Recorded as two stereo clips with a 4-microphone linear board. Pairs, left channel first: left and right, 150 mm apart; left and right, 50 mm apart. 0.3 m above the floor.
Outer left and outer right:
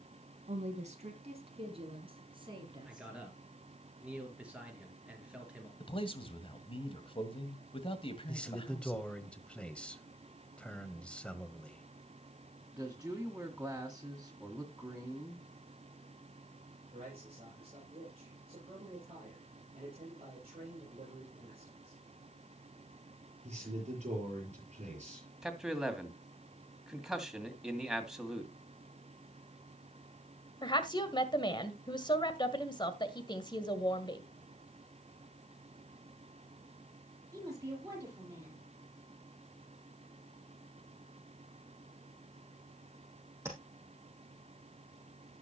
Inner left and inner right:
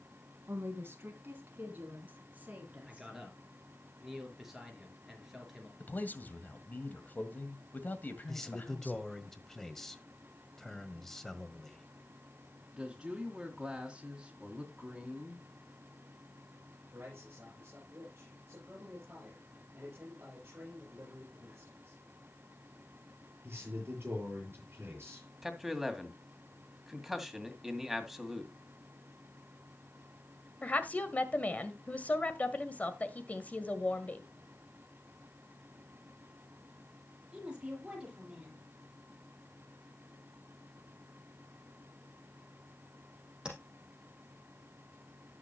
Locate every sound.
0.5 s a woman speaking: 55° right (ahead or behind), 3 m; by 3.1 s 30° right (ahead or behind), 4 m
2.9 s a man speaking: 10° right (ahead or behind), 5 m
5.8 s a man speaking: 40° left (ahead or behind), 1.7 m
8.3 s a man speaking: 5° left (ahead or behind), 1.4 m
12.7 s a woman speaking: 10° right (ahead or behind), 1.9 m
16.9 s a man speaking: 40° right (ahead or behind), 7.5 m
23.4 s a man speaking: 50° right (ahead or behind), 7 m
25.4 s a man speaking: 5° right (ahead or behind), 2 m
30.6 s a woman speaking: 30° left (ahead or behind), 1.7 m
37.3 s a woman speaking: 25° right (ahead or behind), 8 m
43.5 s tapping: 15° right (ahead or behind), 4 m